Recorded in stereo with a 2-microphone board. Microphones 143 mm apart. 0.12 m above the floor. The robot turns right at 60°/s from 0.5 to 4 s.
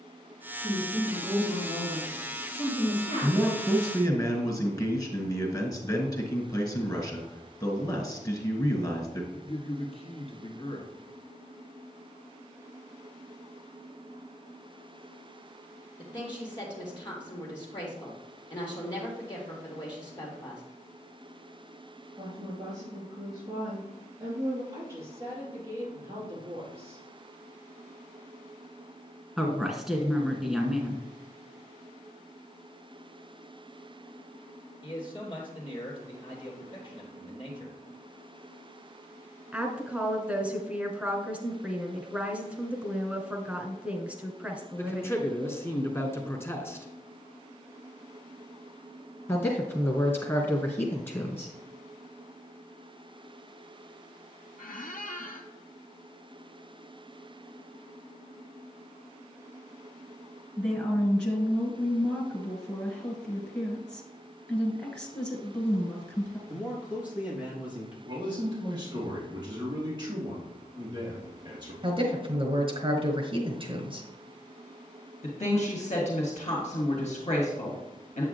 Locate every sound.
0.6 s a woman speaking: 35° right, 3 m; by 3.4 s 130° left, 3 m
3.2 s a man speaking: straight ahead, 1.5 m; by 9.2 s 45° left, 1.5 m
9.3 s a man speaking: 40° left (ahead or behind), 1.5 m
16.0 s a woman speaking: 30° left (ahead or behind), 3.5 m
22.2 s a woman speaking: 25° right (ahead or behind), 3.5 m
24.7 s a woman speaking: 20° right (ahead or behind), 4 m
29.4 s a woman speaking: 5° right (ahead or behind), 1.6 m
34.8 s a man speaking: 35° left (ahead or behind), 3 m
39.5 s a woman speaking: 10° right (ahead or behind), 1.1 m
44.8 s a man speaking: 15° left (ahead or behind), 1.1 m
49.3 s a man speaking: 15° left (ahead or behind), 1.3 m
54.6 s a squeak: 75° left (ahead or behind), 0.9 m
60.6 s a woman speaking: 15° left (ahead or behind), 1.4 m
66.5 s a man speaking: 10° right (ahead or behind), 3.5 m
68.0 s a man speaking: 30° right (ahead or behind), 3 m
71.8 s a man speaking: 40° right (ahead or behind), 1.4 m
75.2 s a woman speaking: 55° left (ahead or behind), 2 m